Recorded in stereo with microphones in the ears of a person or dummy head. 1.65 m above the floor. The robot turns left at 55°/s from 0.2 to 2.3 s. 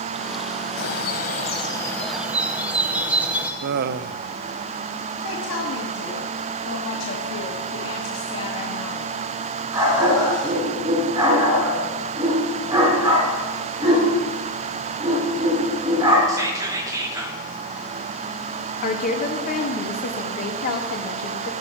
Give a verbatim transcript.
Uh. Hey, tell me, how much I feel. The answer's sad, I know. Our dear little friend, this is a great health and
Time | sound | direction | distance
0.8 | a bird | 75° left | 1.1 m
3.6 | laughter | 55° right (ahead or behind) | 0.6 m
5.2 | a woman speaking | 80° left | 2.5 m
9.7 | a dog barking | 15° right (ahead or behind) | 6 m
16.3 | whispering | 15° right (ahead or behind) | 2.5 m
18.8 | a woman speaking | 45° left (ahead or behind) | 2 m